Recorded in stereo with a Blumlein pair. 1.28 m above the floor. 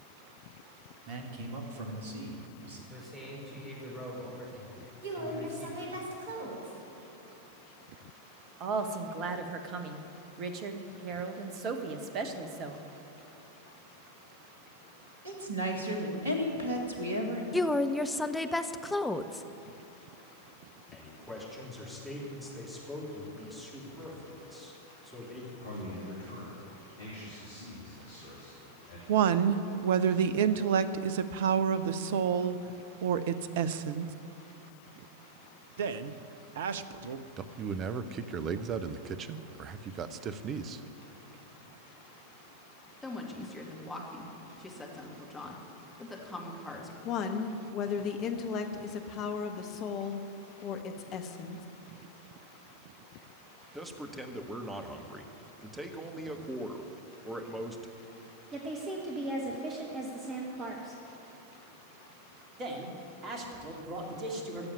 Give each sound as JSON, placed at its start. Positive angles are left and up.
{"t": 1.1, "sound": "a man speaking", "azimuth_deg": -40, "distance_m": 1.6}
{"t": 2.9, "sound": "a man speaking", "azimuth_deg": -10, "distance_m": 5.0}
{"t": 5.0, "sound": "a woman speaking", "azimuth_deg": -55, "distance_m": 4.5}
{"t": 8.6, "sound": "a woman speaking", "azimuth_deg": -40, "distance_m": 1.4}
{"t": 15.2, "sound": "a woman speaking", "azimuth_deg": -70, "distance_m": 2.0}
{"t": 17.5, "sound": "a woman speaking", "azimuth_deg": 5, "distance_m": 0.7}
{"t": 20.9, "sound": "a man speaking", "azimuth_deg": -5, "distance_m": 3.0}
{"t": 25.6, "sound": "a man speaking", "azimuth_deg": 70, "distance_m": 3.0}
{"t": 29.1, "sound": "a woman speaking", "azimuth_deg": -55, "distance_m": 0.6}
{"t": 35.8, "sound": "a man speaking", "azimuth_deg": -60, "distance_m": 0.7}
{"t": 37.4, "sound": "a man speaking", "azimuth_deg": -30, "distance_m": 0.7}
{"t": 43.0, "sound": "a woman speaking", "azimuth_deg": 10, "distance_m": 2.5}
{"t": 47.0, "sound": "a woman speaking", "azimuth_deg": 35, "distance_m": 1.3}
{"t": 53.7, "sound": "a man speaking", "azimuth_deg": -10, "distance_m": 1.4}
{"t": 58.5, "sound": "a woman speaking", "azimuth_deg": -25, "distance_m": 1.5}
{"t": 62.6, "sound": "a man speaking", "azimuth_deg": -35, "distance_m": 2.5}